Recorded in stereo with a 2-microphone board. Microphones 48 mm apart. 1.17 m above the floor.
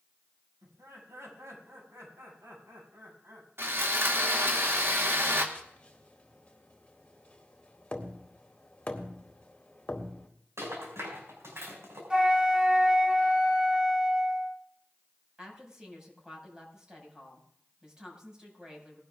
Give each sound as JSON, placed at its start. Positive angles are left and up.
{"t": 0.6, "sound": "laughter", "side_deg": -80, "distance_m": 7.5}
{"t": 3.6, "sound": "sawing", "side_deg": -65, "distance_m": 2.5}
{"t": 5.5, "sound": "tapping", "side_deg": 25, "distance_m": 2.0}
{"t": 10.6, "sound": "a rattle", "side_deg": -70, "distance_m": 6.0}
{"t": 12.1, "sound": "a flute", "side_deg": -20, "distance_m": 2.0}
{"t": 15.4, "sound": "a woman speaking", "side_deg": -15, "distance_m": 6.0}